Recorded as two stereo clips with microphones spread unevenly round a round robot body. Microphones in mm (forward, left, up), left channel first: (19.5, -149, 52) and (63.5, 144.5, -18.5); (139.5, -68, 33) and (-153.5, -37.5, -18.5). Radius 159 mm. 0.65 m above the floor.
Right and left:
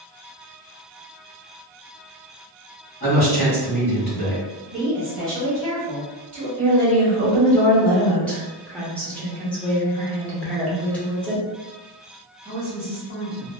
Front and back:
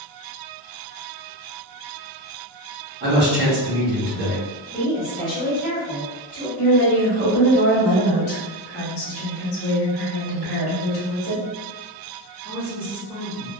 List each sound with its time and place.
3.0 s a man speaking: 165° right, 1.4 m
4.7 s a woman speaking: 50° left, 1.1 m
6.6 s a woman speaking: 5° left, 1.0 m
12.4 s a woman speaking: 105° left, 1.0 m